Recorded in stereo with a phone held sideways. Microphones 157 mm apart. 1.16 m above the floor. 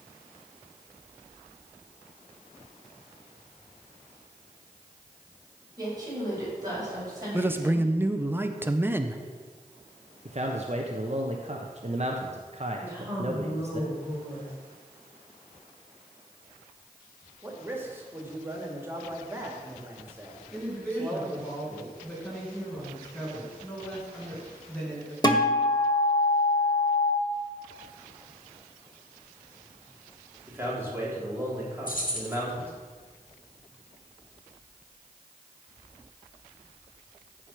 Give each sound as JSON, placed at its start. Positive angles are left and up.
{"t": 5.8, "sound": "a woman speaking", "side_deg": -25, "distance_m": 5.5}
{"t": 7.3, "sound": "a man speaking", "side_deg": -15, "distance_m": 0.7}
{"t": 10.2, "sound": "a man speaking", "side_deg": -45, "distance_m": 0.9}
{"t": 12.8, "sound": "a woman speaking", "side_deg": -15, "distance_m": 4.5}
{"t": 17.4, "sound": "a man speaking", "side_deg": -15, "distance_m": 1.9}
{"t": 20.5, "sound": "a woman speaking", "side_deg": 10, "distance_m": 5.0}
{"t": 25.2, "sound": "a guitar", "side_deg": 30, "distance_m": 1.8}
{"t": 30.5, "sound": "a man speaking", "side_deg": -15, "distance_m": 3.5}
{"t": 31.9, "sound": "keys jangling", "side_deg": 60, "distance_m": 1.8}